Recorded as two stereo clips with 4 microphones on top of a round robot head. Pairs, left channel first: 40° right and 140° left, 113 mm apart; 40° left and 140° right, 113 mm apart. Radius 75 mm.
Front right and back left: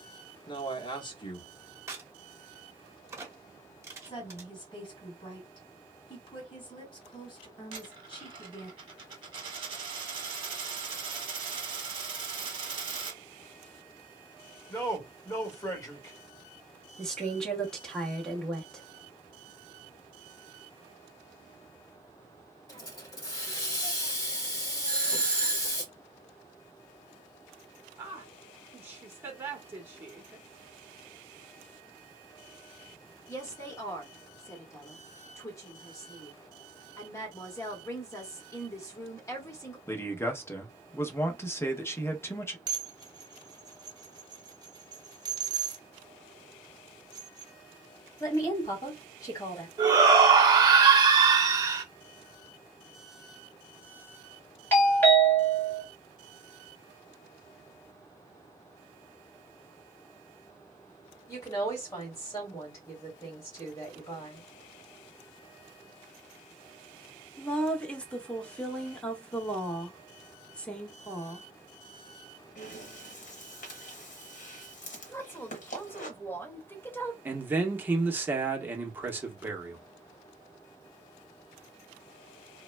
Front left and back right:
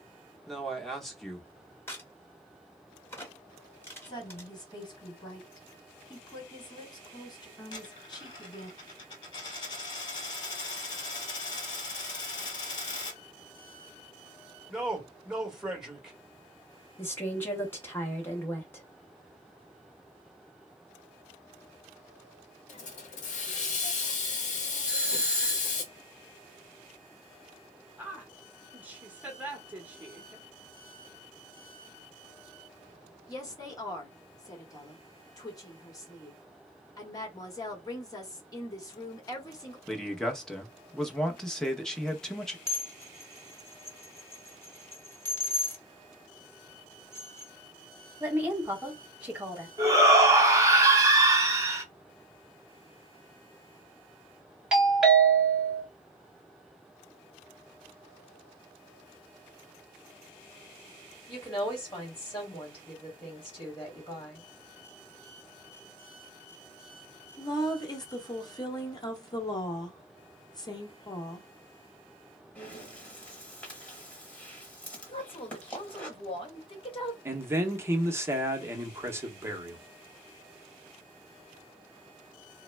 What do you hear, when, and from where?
0.5 s a man speaking: 50° right, 1.0 m
1.9 s a crack: 95° left, 1.1 m
4.0 s a woman speaking: straight ahead, 1.6 m
7.7 s a dropped coin: 95° left, 1.1 m
14.7 s a man speaking: 60° right, 1.5 m
17.0 s a woman speaking: 35° left, 0.9 m
22.7 s a hiss: 25° left, 0.8 m
24.8 s a doorbell: 85° right, 1.2 m
28.0 s a woman speaking: 165° left, 1.0 m
33.3 s a woman speaking: 5° left, 1.2 m
39.9 s a man speaking: 35° right, 0.7 m
42.7 s dishes clattering: 100° left, 0.8 m
48.2 s a woman speaking: 70° right, 1.6 m
49.8 s a shout: 175° left, 1.2 m
54.7 s a doorbell: 70° right, 1.5 m
61.3 s a woman speaking: 5° left, 1.6 m
67.4 s a woman speaking: 35° left, 1.0 m
72.5 s breathing: 40° right, 1.0 m
75.1 s a woman speaking: 30° left, 1.0 m
77.2 s a man speaking: 170° right, 0.9 m